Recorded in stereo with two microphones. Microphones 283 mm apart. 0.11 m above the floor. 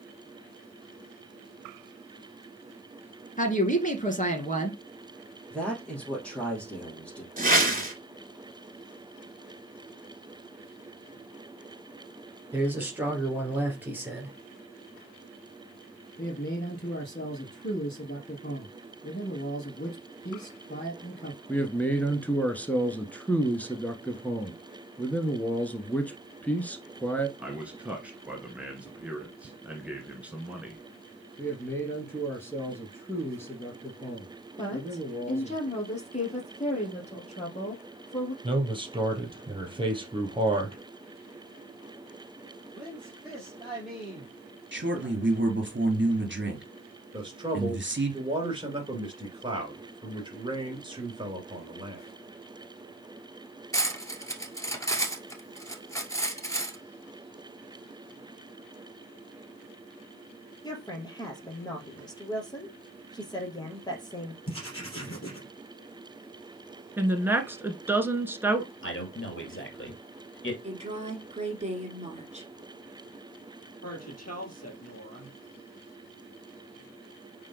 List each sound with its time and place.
3.4 s a woman speaking: 25° left (ahead or behind), 1.5 m
5.5 s a man speaking: 5° left (ahead or behind), 3 m
7.4 s a whoosh: 30° right (ahead or behind), 1.9 m
12.5 s a man speaking: 5° right (ahead or behind), 2.5 m
16.2 s a man speaking: 40° left (ahead or behind), 4 m
21.5 s a man speaking: 5° left (ahead or behind), 1.1 m
27.4 s a man speaking: 5° right (ahead or behind), 1.5 m
31.4 s a man speaking: 10° left (ahead or behind), 2.5 m
34.6 s a woman speaking: 25° left (ahead or behind), 2 m
38.4 s a man speaking: 15° right (ahead or behind), 2.5 m
42.7 s a man speaking: 5° right (ahead or behind), 2.5 m
44.7 s a man speaking: 40° right (ahead or behind), 1.8 m
47.1 s a man speaking: 15° right (ahead or behind), 1.8 m
53.7 s cutlery clinking: 10° left (ahead or behind), 1.1 m
60.6 s a woman speaking: 15° left (ahead or behind), 2.5 m
64.5 s writing: 50° left (ahead or behind), 2.5 m
67.0 s a woman speaking: 5° right (ahead or behind), 1.1 m
68.8 s a man speaking: 45° left (ahead or behind), 2 m
70.6 s a woman speaking: 25° right (ahead or behind), 1.7 m
73.8 s a woman speaking: 60° left (ahead or behind), 2 m